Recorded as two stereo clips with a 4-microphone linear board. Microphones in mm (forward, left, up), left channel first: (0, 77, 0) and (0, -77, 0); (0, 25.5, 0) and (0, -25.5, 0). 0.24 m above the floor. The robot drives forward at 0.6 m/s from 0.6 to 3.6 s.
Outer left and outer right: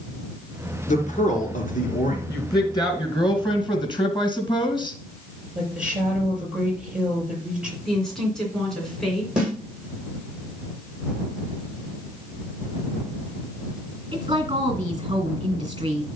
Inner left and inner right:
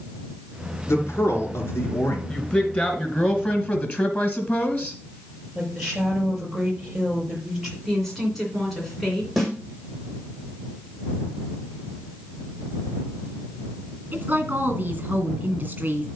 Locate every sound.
0.9 s a man speaking: 55° left (ahead or behind), 3 m; by 2.2 s 65° left (ahead or behind), 3 m
2.3 s a woman speaking: 25° left (ahead or behind), 3 m; by 5.0 s 35° left (ahead or behind), 2.5 m
5.5 s a woman speaking: 5° right (ahead or behind), 5 m
7.8 s a woman speaking: 5° left (ahead or behind), 3 m
9.4 s a snare drum: 5° right (ahead or behind), 5.5 m
14.1 s a woman speaking: 30° right (ahead or behind), 1.9 m